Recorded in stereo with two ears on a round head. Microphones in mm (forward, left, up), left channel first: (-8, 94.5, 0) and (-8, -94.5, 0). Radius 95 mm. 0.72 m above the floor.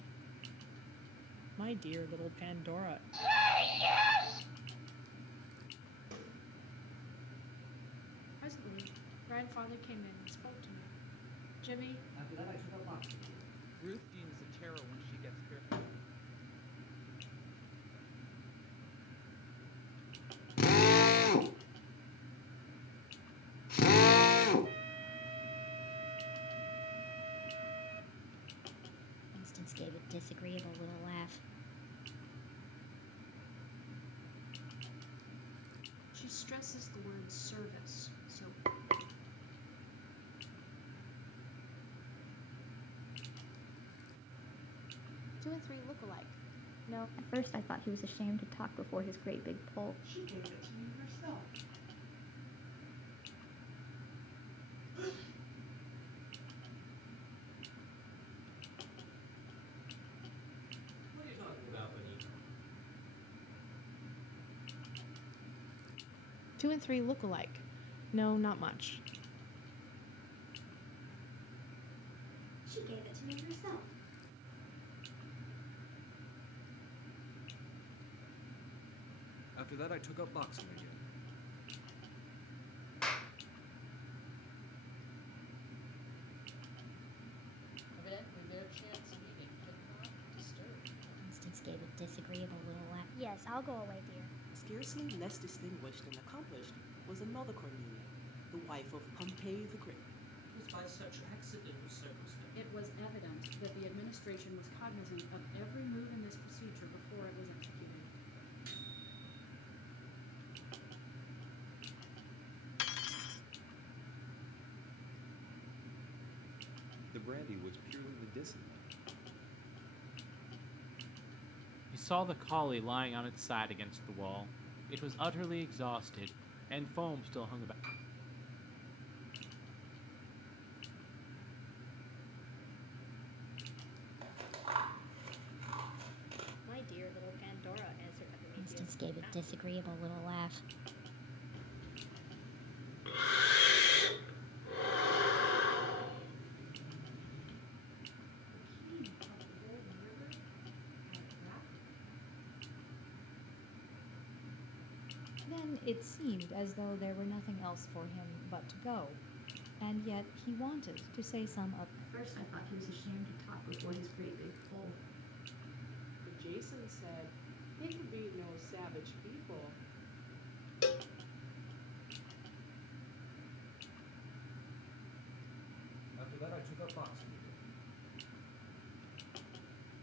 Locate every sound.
1.6 s a woman speaking: 30° right (ahead or behind), 0.6 m
3.1 s a scream: 5° right (ahead or behind), 4 m
6.1 s a snare drum: 40° right (ahead or behind), 9 m
8.4 s a woman speaking: 55° left (ahead or behind), 1.9 m
12.2 s a man speaking: 30° right (ahead or behind), 6 m
13.8 s a woman speaking: centre (ahead or behind), 0.6 m
15.7 s a thud: 65° left (ahead or behind), 2 m
20.6 s a drill: 45° left (ahead or behind), 1.4 m
24.6 s a flute: 30° right (ahead or behind), 1.6 m
29.3 s a woman speaking: 35° left (ahead or behind), 1.1 m
36.1 s a woman speaking: 60° left (ahead or behind), 1.9 m
38.6 s frying: 30° right (ahead or behind), 0.8 m
45.4 s a woman speaking: 15° left (ahead or behind), 1.2 m
47.2 s a woman speaking: 10° left (ahead or behind), 0.8 m
50.0 s a woman speaking: 40° right (ahead or behind), 5.5 m
55.0 s a sneeze: 60° right (ahead or behind), 10 m
61.1 s a man speaking: 35° right (ahead or behind), 6.5 m
66.6 s a woman speaking: 35° left (ahead or behind), 0.5 m
72.7 s a woman speaking: 40° right (ahead or behind), 8.5 m
79.6 s a man speaking: 50° left (ahead or behind), 0.8 m
83.0 s a clap: 5° left (ahead or behind), 2.5 m
88.0 s a woman speaking: 20° left (ahead or behind), 3 m
91.2 s a woman speaking: 30° right (ahead or behind), 1.3 m
93.1 s a woman speaking: 5° right (ahead or behind), 0.8 m
94.5 s a woman speaking: centre (ahead or behind), 1.7 m
100.5 s a man speaking: 45° right (ahead or behind), 5.5 m
102.5 s a woman speaking: 55° left (ahead or behind), 1.6 m
108.7 s a microwave: 45° right (ahead or behind), 7.5 m
112.8 s cutlery clinking: 60° left (ahead or behind), 0.6 m
117.1 s a man speaking: 40° right (ahead or behind), 1.2 m
121.9 s a man speaking: 5° right (ahead or behind), 0.6 m
127.8 s a piano: 55° right (ahead or behind), 6.5 m
134.2 s scissors: 25° right (ahead or behind), 1.2 m
136.7 s a woman speaking: 40° left (ahead or behind), 1.7 m
138.6 s a woman speaking: 25° right (ahead or behind), 0.5 m
141.5 s breathing: 55° left (ahead or behind), 4 m
148.5 s a woman speaking: 55° right (ahead or behind), 8 m
155.5 s a woman speaking: 25° left (ahead or behind), 0.9 m
162.0 s a woman speaking: 65° right (ahead or behind), 8.5 m
166.2 s a woman speaking: 20° right (ahead or behind), 3 m
170.8 s a cowbell: 70° left (ahead or behind), 0.6 m
176.2 s a man speaking: 25° left (ahead or behind), 3 m